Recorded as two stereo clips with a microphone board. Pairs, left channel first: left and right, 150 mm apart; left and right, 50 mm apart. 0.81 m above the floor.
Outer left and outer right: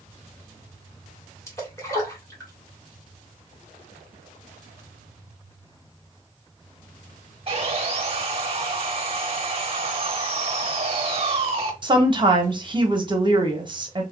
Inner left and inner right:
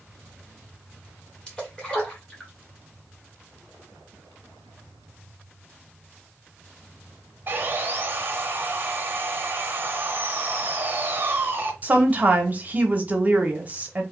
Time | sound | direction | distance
1.5 | a splash | 20° left (ahead or behind) | 1.4 m
7.5 | sawing | 40° right (ahead or behind) | 0.7 m
11.8 | a woman speaking | 30° right (ahead or behind) | 0.8 m